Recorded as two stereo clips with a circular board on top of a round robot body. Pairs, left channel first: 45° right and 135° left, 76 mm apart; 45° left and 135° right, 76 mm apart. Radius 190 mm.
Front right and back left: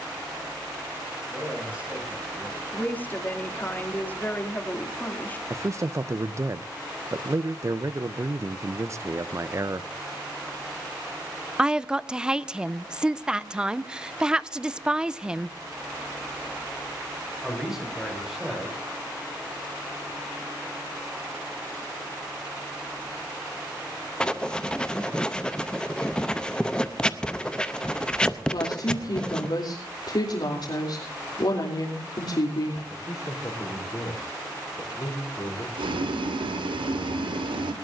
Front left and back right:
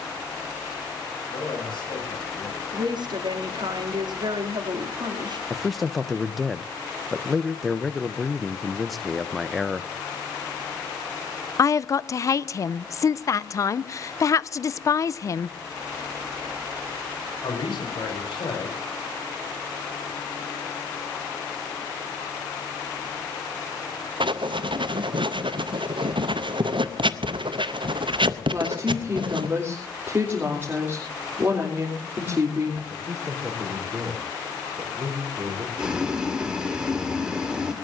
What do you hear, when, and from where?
1.3 s a man speaking: 60° left, 8 m
2.7 s a woman speaking: 110° right, 3 m
5.5 s a man speaking: 135° left, 0.8 m
11.6 s a woman speaking: 60° left, 0.7 m
17.4 s a man speaking: 50° left, 4.5 m
24.2 s writing: 125° right, 0.7 m
28.5 s a woman speaking: 70° right, 3 m
32.9 s a man speaking: 95° right, 3.5 m
35.8 s boiling: 145° left, 1.3 m